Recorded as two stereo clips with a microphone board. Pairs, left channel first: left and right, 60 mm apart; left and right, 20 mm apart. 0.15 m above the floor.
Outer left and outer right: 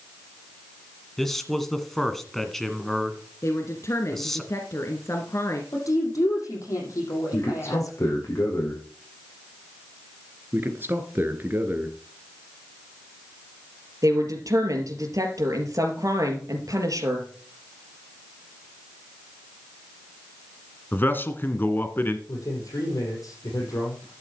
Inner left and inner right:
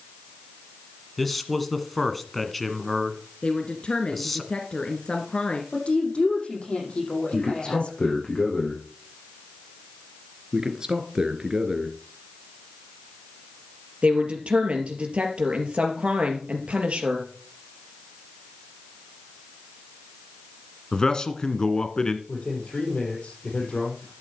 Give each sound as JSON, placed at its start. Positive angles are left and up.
{"t": 1.2, "sound": "a man speaking", "side_deg": 5, "distance_m": 1.5}
{"t": 3.4, "sound": "a woman speaking", "side_deg": 50, "distance_m": 1.6}
{"t": 5.7, "sound": "a woman speaking", "side_deg": 60, "distance_m": 7.5}
{"t": 7.3, "sound": "a man speaking", "side_deg": 45, "distance_m": 7.0}
{"t": 10.5, "sound": "a man speaking", "side_deg": -35, "distance_m": 2.5}
{"t": 14.0, "sound": "a woman speaking", "side_deg": -65, "distance_m": 4.0}
{"t": 20.9, "sound": "a man speaking", "side_deg": 35, "distance_m": 1.5}
{"t": 22.3, "sound": "a man speaking", "side_deg": 65, "distance_m": 5.5}